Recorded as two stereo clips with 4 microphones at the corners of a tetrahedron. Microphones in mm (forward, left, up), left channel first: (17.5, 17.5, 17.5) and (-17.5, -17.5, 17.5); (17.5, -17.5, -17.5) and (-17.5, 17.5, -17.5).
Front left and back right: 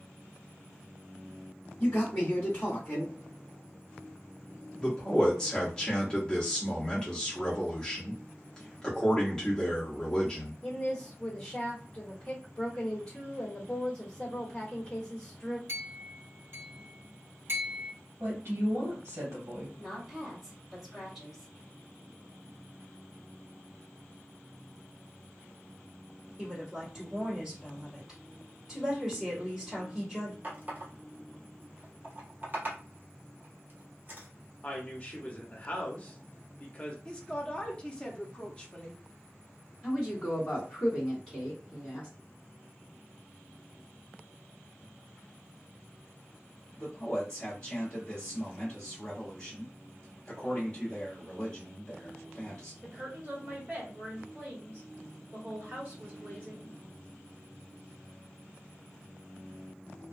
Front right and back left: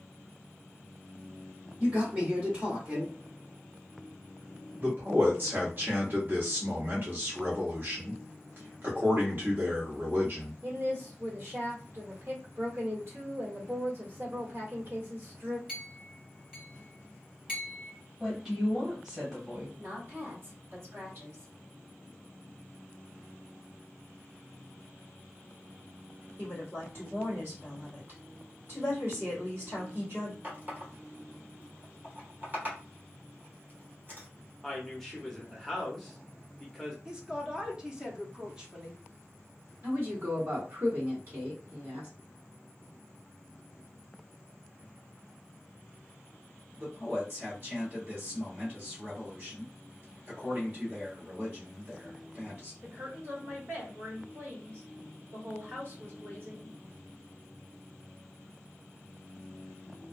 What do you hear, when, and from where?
1.8 s a man speaking: 100° left, 1.0 m
4.8 s a man speaking: 120° left, 0.7 m
10.6 s a woman speaking: 115° left, 1.3 m
15.7 s a clink: 160° right, 1.4 m
18.2 s a woman speaking: 145° right, 1.0 m
19.8 s a woman speaking: 150° left, 1.8 m
26.4 s a woman speaking: 145° left, 1.9 m
30.4 s a running tap: straight behind, 1.0 m
34.6 s a woman speaking: 35° left, 0.6 m
37.0 s a woman speaking: 90° left, 0.7 m
39.8 s a woman speaking: 130° left, 1.4 m
46.8 s a man speaking: 115° left, 1.3 m
52.8 s a woman speaking: 165° left, 1.6 m